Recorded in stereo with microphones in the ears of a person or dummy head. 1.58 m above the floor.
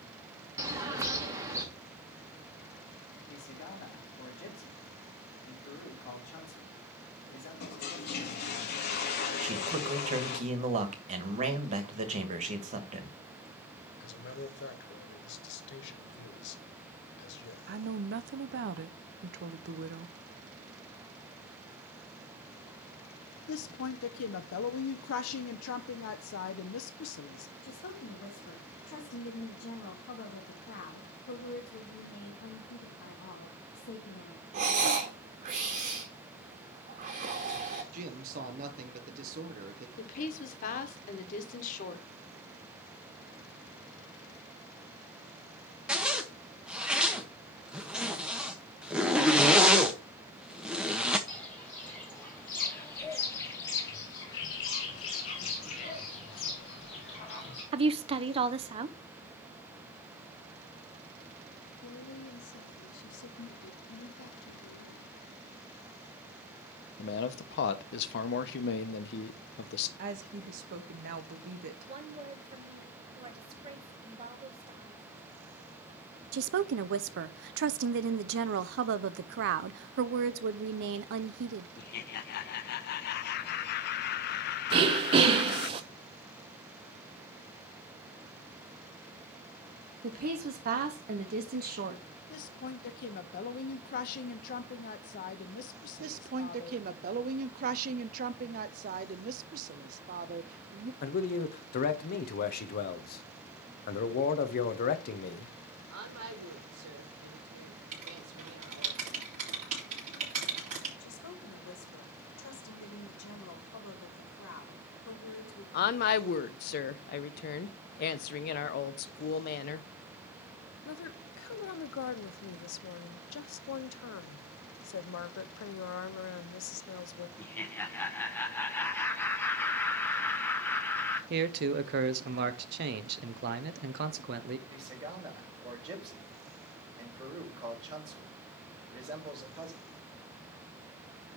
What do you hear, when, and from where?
0.6 s a bird: 15° right (ahead or behind), 1.2 m
3.3 s a man speaking: 40° left (ahead or behind), 4.5 m
7.6 s a toilet flushing: 50° left (ahead or behind), 1.2 m
9.4 s a man speaking: 40° right (ahead or behind), 1.5 m
14.0 s a man speaking: 60° left (ahead or behind), 1.5 m
17.7 s a woman speaking: 55° right (ahead or behind), 0.6 m
23.5 s a woman speaking: 80° left, 0.8 m
27.6 s a woman speaking: 50° left (ahead or behind), 1.8 m
34.5 s breathing: 40° right (ahead or behind), 1.5 m
37.9 s a man speaking: 50° right (ahead or behind), 1.3 m
40.0 s a woman speaking: 45° left (ahead or behind), 1.3 m
45.9 s a zipper: 10° right (ahead or behind), 1.0 m
51.3 s footsteps: centre (ahead or behind), 2.5 m; by 57.6 s 25° left (ahead or behind), 2.5 m
57.7 s a woman speaking: 30° right (ahead or behind), 0.6 m
61.8 s a woman speaking: 85° left, 1.6 m
67.0 s a man speaking: 60° left (ahead or behind), 1.0 m
70.0 s a woman speaking: 55° right (ahead or behind), 0.9 m
71.9 s a woman speaking: 30° right (ahead or behind), 1.5 m
76.3 s a woman speaking: 65° right (ahead or behind), 0.6 m
81.8 s laughter: 50° left (ahead or behind), 0.5 m
84.7 s throat clearing: 35° right (ahead or behind), 1.0 m
90.0 s a woman speaking: 50° right (ahead or behind), 1.0 m
92.3 s a woman speaking: 50° left (ahead or behind), 1.1 m
96.0 s a woman speaking: 50° right (ahead or behind), 0.6 m
101.0 s a man speaking: 45° left (ahead or behind), 0.9 m
105.9 s a woman speaking: 85° right, 1.7 m
107.9 s writing: 40° right (ahead or behind), 4.5 m
111.0 s a woman speaking: 75° left (ahead or behind), 2.5 m
115.7 s a woman speaking: 40° left (ahead or behind), 0.6 m
120.8 s a woman speaking: 80° left, 0.7 m
127.4 s laughter: 10° left (ahead or behind), 0.9 m
131.3 s a man speaking: 60° right (ahead or behind), 0.8 m
134.7 s a man speaking: 30° right (ahead or behind), 3 m